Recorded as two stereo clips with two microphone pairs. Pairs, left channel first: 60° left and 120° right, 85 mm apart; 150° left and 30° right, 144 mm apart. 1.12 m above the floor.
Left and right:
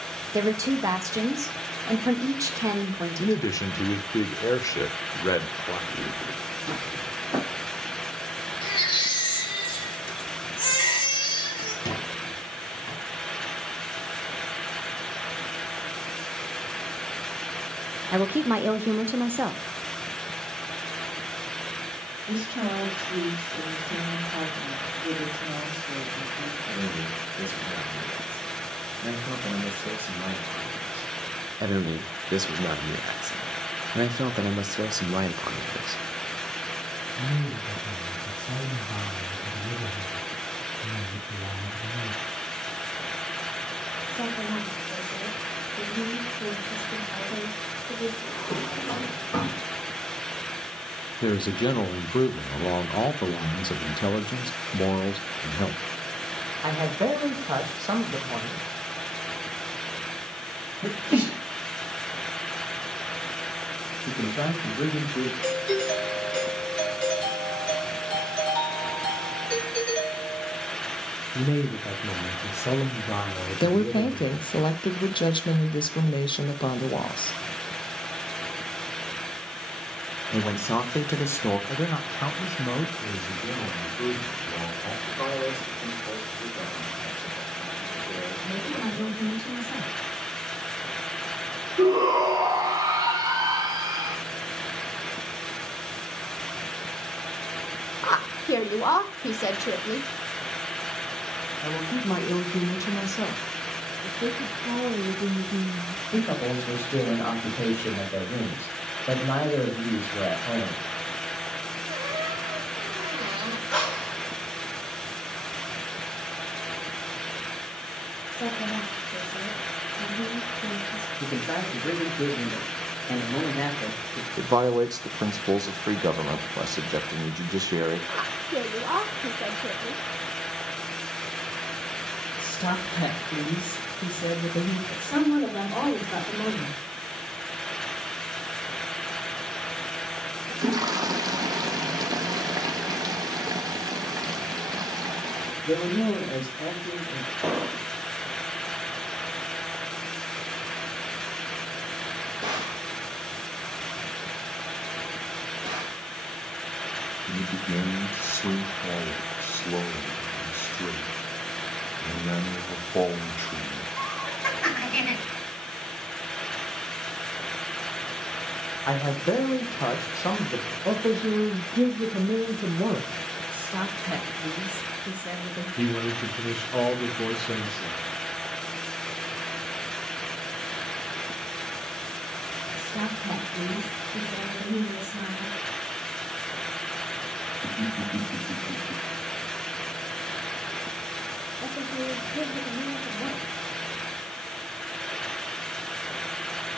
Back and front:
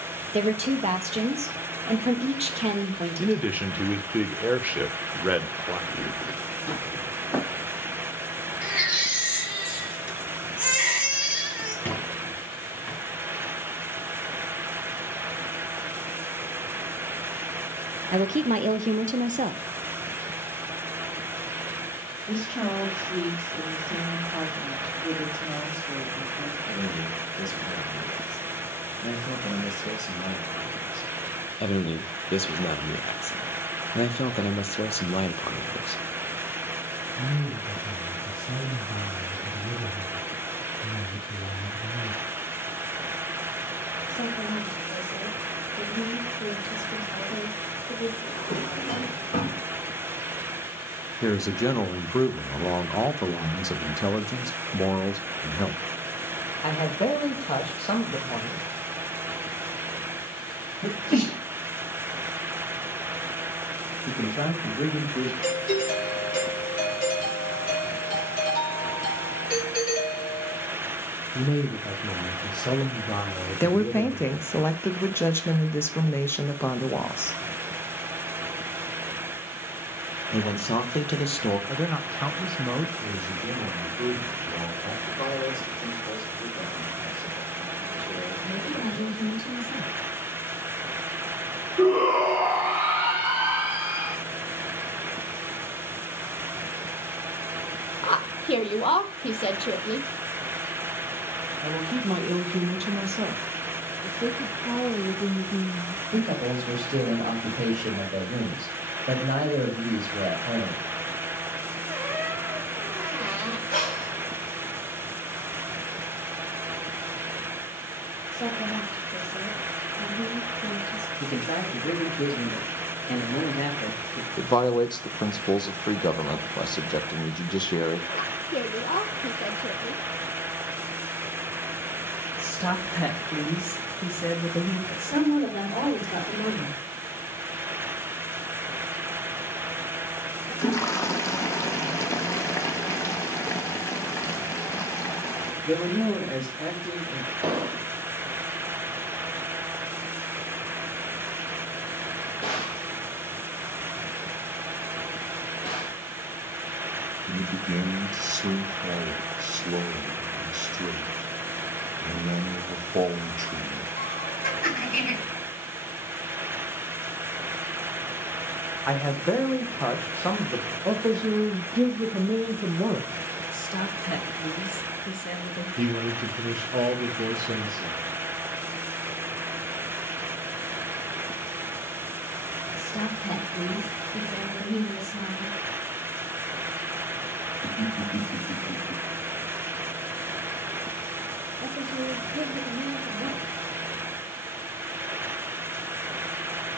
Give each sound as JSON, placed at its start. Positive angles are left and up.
{"t": 0.3, "sound": "a woman speaking", "azimuth_deg": -70, "distance_m": 1.1}
{"t": 3.2, "sound": "a man speaking", "azimuth_deg": 45, "distance_m": 0.6}
{"t": 5.9, "sound": "footsteps", "azimuth_deg": -160, "distance_m": 2.0}
{"t": 8.6, "sound": "a baby crying", "azimuth_deg": 55, "distance_m": 1.8}
{"t": 11.8, "sound": "a squeak", "azimuth_deg": 80, "distance_m": 1.6}
{"t": 18.1, "sound": "a woman speaking", "azimuth_deg": -55, "distance_m": 0.5}
{"t": 22.3, "sound": "a woman speaking", "azimuth_deg": -125, "distance_m": 2.0}
{"t": 26.7, "sound": "a man speaking", "azimuth_deg": 175, "distance_m": 1.6}
{"t": 31.6, "sound": "a man speaking", "azimuth_deg": -160, "distance_m": 0.5}
{"t": 37.2, "sound": "a man speaking", "azimuth_deg": 140, "distance_m": 3.5}
{"t": 44.1, "sound": "a woman speaking", "azimuth_deg": 125, "distance_m": 1.9}
{"t": 48.2, "sound": "a drawer", "azimuth_deg": 115, "distance_m": 1.9}
{"t": 51.2, "sound": "a man speaking", "azimuth_deg": 85, "distance_m": 0.5}
{"t": 56.6, "sound": "a man speaking", "azimuth_deg": -160, "distance_m": 1.5}
{"t": 60.8, "sound": "a sneeze", "azimuth_deg": 165, "distance_m": 1.8}
{"t": 64.1, "sound": "a man speaking", "azimuth_deg": 95, "distance_m": 1.1}
{"t": 65.4, "sound": "a doorbell", "azimuth_deg": 140, "distance_m": 3.0}
{"t": 71.3, "sound": "a man speaking", "azimuth_deg": 105, "distance_m": 0.6}
{"t": 73.6, "sound": "a woman speaking", "azimuth_deg": 75, "distance_m": 0.5}
{"t": 80.3, "sound": "a man speaking", "azimuth_deg": 115, "distance_m": 0.9}
{"t": 81.7, "sound": "a man speaking", "azimuth_deg": 70, "distance_m": 0.7}
{"t": 83.0, "sound": "a man speaking", "azimuth_deg": 5, "distance_m": 2.0}
{"t": 85.0, "sound": "a man speaking", "azimuth_deg": 120, "distance_m": 2.5}
{"t": 88.4, "sound": "a woman speaking", "azimuth_deg": 140, "distance_m": 3.5}
{"t": 91.8, "sound": "a shout", "azimuth_deg": -100, "distance_m": 0.9}
{"t": 98.0, "sound": "a woman speaking", "azimuth_deg": 105, "distance_m": 0.9}
{"t": 101.6, "sound": "a woman speaking", "azimuth_deg": 15, "distance_m": 1.1}
{"t": 104.0, "sound": "a woman speaking", "azimuth_deg": -120, "distance_m": 0.9}
{"t": 106.1, "sound": "a man speaking", "azimuth_deg": -5, "distance_m": 2.0}
{"t": 111.9, "sound": "a squeak", "azimuth_deg": -105, "distance_m": 1.2}
{"t": 113.7, "sound": "breathing", "azimuth_deg": 140, "distance_m": 3.0}
{"t": 118.3, "sound": "a woman speaking", "azimuth_deg": 90, "distance_m": 1.9}
{"t": 121.2, "sound": "a man speaking", "azimuth_deg": 135, "distance_m": 1.7}
{"t": 124.4, "sound": "a man speaking", "azimuth_deg": -150, "distance_m": 0.7}
{"t": 128.1, "sound": "a woman speaking", "azimuth_deg": 180, "distance_m": 0.5}
{"t": 132.4, "sound": "a woman speaking", "azimuth_deg": 75, "distance_m": 1.2}
{"t": 134.9, "sound": "a woman speaking", "azimuth_deg": 135, "distance_m": 3.0}
{"t": 140.5, "sound": "a toilet flushing", "azimuth_deg": -140, "distance_m": 0.5}
{"t": 145.6, "sound": "a man speaking", "azimuth_deg": 65, "distance_m": 1.6}
{"t": 147.4, "sound": "an explosion", "azimuth_deg": -65, "distance_m": 0.6}
{"t": 152.4, "sound": "a gunshot", "azimuth_deg": -150, "distance_m": 1.8}
{"t": 157.3, "sound": "a man speaking", "azimuth_deg": 0, "distance_m": 1.2}
{"t": 164.0, "sound": "laughter", "azimuth_deg": 140, "distance_m": 3.5}
{"t": 168.9, "sound": "a man speaking", "azimuth_deg": 80, "distance_m": 1.0}
{"t": 170.8, "sound": "a man speaking", "azimuth_deg": -85, "distance_m": 0.8}
{"t": 173.5, "sound": "a woman speaking", "azimuth_deg": 170, "distance_m": 1.3}
{"t": 175.8, "sound": "a man speaking", "azimuth_deg": -25, "distance_m": 1.2}
{"t": 182.8, "sound": "a woman speaking", "azimuth_deg": -140, "distance_m": 1.7}
{"t": 187.6, "sound": "laughter", "azimuth_deg": 175, "distance_m": 1.9}
{"t": 191.6, "sound": "a man speaking", "azimuth_deg": -30, "distance_m": 1.5}